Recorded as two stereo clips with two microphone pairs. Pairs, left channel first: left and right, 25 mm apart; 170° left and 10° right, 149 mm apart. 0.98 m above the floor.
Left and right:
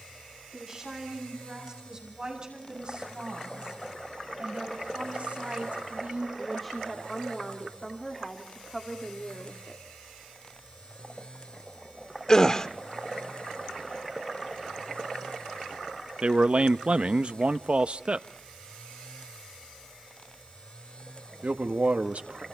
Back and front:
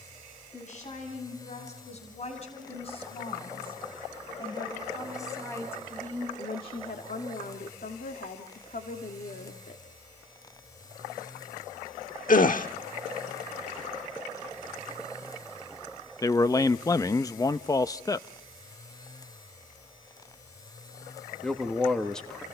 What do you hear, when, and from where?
0.5 s a woman speaking: 155° right, 9.5 m; by 6.3 s 110° right, 6 m
6.4 s a woman speaking: 175° left, 2 m
12.3 s a gasp: 150° left, 1.1 m
16.2 s a man speaking: 125° right, 0.7 m
21.4 s a man speaking: 105° right, 1.4 m